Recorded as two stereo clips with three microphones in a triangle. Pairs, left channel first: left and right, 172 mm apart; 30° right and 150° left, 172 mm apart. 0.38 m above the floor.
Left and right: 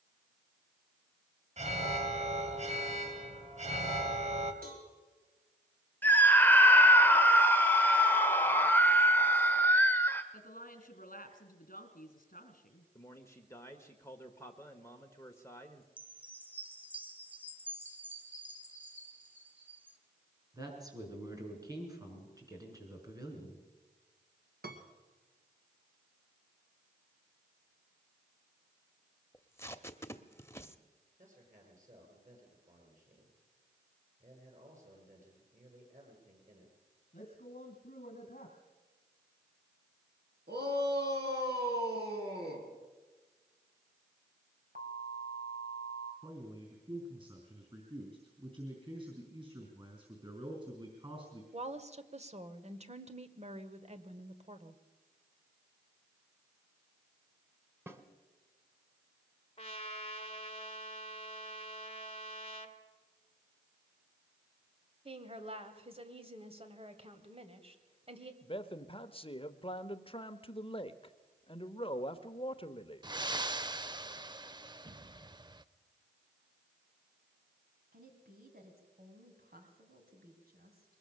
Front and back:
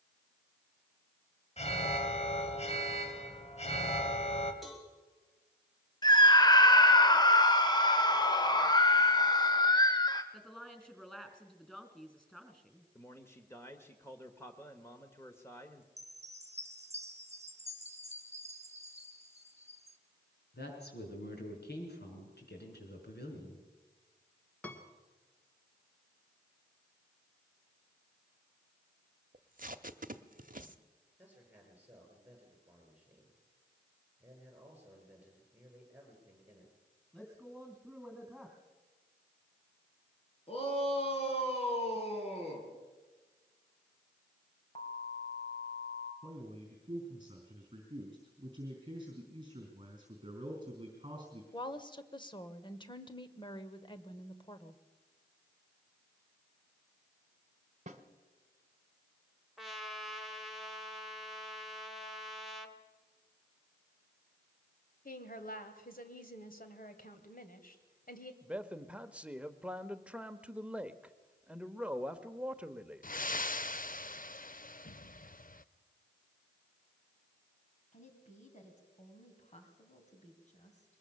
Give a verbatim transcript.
That the lion should relapse into the donkey is astonishing. The morning she died, she called her papa and mama to her side and... That's where the murderer came from to get into the pavilion. Professor had himself invented the flying machine, and had also invented nearly everything in it. Let's go on through and attack. Oh! Finally, a fuel concession is refused, which in the case of the Eastern plans with their relatively costly... Wallace took the sword and turned to meet Murray with Edwin in the portal. Seeing her laugh, his uneasiness on her account diminished, and he... Beth and Patsy have planned a tramp to the lake, and a row after water lilies. Can it be that it's only possible to be just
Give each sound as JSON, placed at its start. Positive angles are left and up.
{"t": 1.6, "sound": "an alarm", "azimuth_deg": -65, "distance_m": 1.9}
{"t": 4.6, "sound": "a cowbell", "azimuth_deg": -120, "distance_m": 4.5}
{"t": 6.0, "sound": "a scream", "azimuth_deg": 15, "distance_m": 0.9}
{"t": 10.3, "sound": "a woman speaking", "azimuth_deg": 55, "distance_m": 3.5}
{"t": 12.9, "sound": "a man speaking", "azimuth_deg": 30, "distance_m": 1.3}
{"t": 16.0, "sound": "a chime", "azimuth_deg": -165, "distance_m": 1.8}
{"t": 20.5, "sound": "a woman speaking", "azimuth_deg": -20, "distance_m": 5.5}
{"t": 24.6, "sound": "a piano", "azimuth_deg": -110, "distance_m": 2.0}
{"t": 29.3, "sound": "tape being pulled", "azimuth_deg": 160, "distance_m": 0.9}
{"t": 31.2, "sound": "a man speaking", "azimuth_deg": -130, "distance_m": 8.5}
{"t": 37.1, "sound": "a man speaking", "azimuth_deg": 60, "distance_m": 2.5}
{"t": 40.5, "sound": "a shout", "azimuth_deg": -85, "distance_m": 5.5}
{"t": 44.8, "sound": "an alarm", "azimuth_deg": -80, "distance_m": 4.0}
{"t": 46.2, "sound": "a man speaking", "azimuth_deg": -150, "distance_m": 4.0}
{"t": 51.5, "sound": "a woman speaking", "azimuth_deg": -75, "distance_m": 1.3}
{"t": 57.9, "sound": "a snare drum", "azimuth_deg": -165, "distance_m": 1.5}
{"t": 59.6, "sound": "a trumpet", "azimuth_deg": 60, "distance_m": 1.8}
{"t": 65.0, "sound": "a woman speaking", "azimuth_deg": -40, "distance_m": 2.0}
{"t": 68.4, "sound": "a man speaking", "azimuth_deg": 75, "distance_m": 0.9}
{"t": 73.0, "sound": "breathing", "azimuth_deg": -30, "distance_m": 0.6}
{"t": 77.9, "sound": "a woman speaking", "azimuth_deg": -75, "distance_m": 3.5}